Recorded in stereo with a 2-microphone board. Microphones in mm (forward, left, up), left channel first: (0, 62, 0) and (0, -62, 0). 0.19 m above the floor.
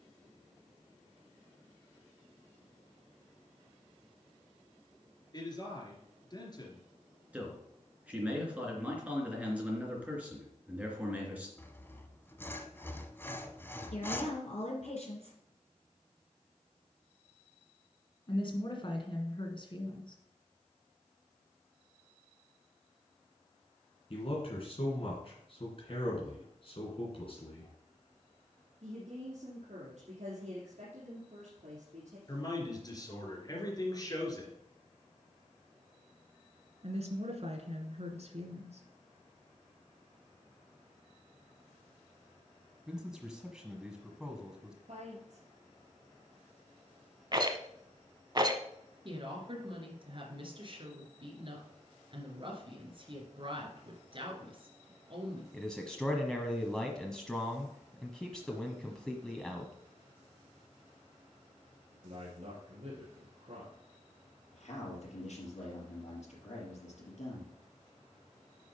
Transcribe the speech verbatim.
It is I, Denton. Still, she may have thought it might fall into the hands of another person, and therefore may have... Here I am, all impatience. And this mortified him and hurt his feelings. He loved her so much, so terribly, so hopelessly. He had gained some courage because he had expected in the first place to be taken. Her mind is disordered. Everything shows it. And this mortified him and hurt his feelings. Vincent's reception of these proposals was quiet. He had offered money to have Mister Sherwood beaten up, and the ruffians he had bribed would doubtless only... It is extraordinarily light and strong, and keeps the wind completely out. And I have not committed a crime. How, with the conditions laid on him by Mister Gray, was this to be done?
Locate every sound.
5.3 s a man speaking: 35° left (ahead or behind), 3 m
7.3 s a man speaking: 10° right (ahead or behind), 3 m
11.6 s sawing: 20° left (ahead or behind), 0.9 m
13.9 s a woman speaking: 60° left (ahead or behind), 3 m
18.3 s a woman speaking: 45° left (ahead or behind), 1.9 m
24.1 s a man speaking: 50° left (ahead or behind), 2.5 m
28.8 s a woman speaking: 70° right (ahead or behind), 3 m
32.3 s a man speaking: 30° left (ahead or behind), 3 m
36.8 s a woman speaking: 60° right (ahead or behind), 1.9 m
42.9 s a man speaking: 5° right (ahead or behind), 1.4 m
44.9 s a woman speaking: 65° right (ahead or behind), 4 m
47.3 s a rattle: 35° right (ahead or behind), 0.9 m
49.0 s a woman speaking: 45° right (ahead or behind), 3 m
55.5 s a man speaking: 5° left (ahead or behind), 1.1 m
62.0 s a man speaking: 65° right (ahead or behind), 3 m
64.5 s a man speaking: 65° left (ahead or behind), 4.5 m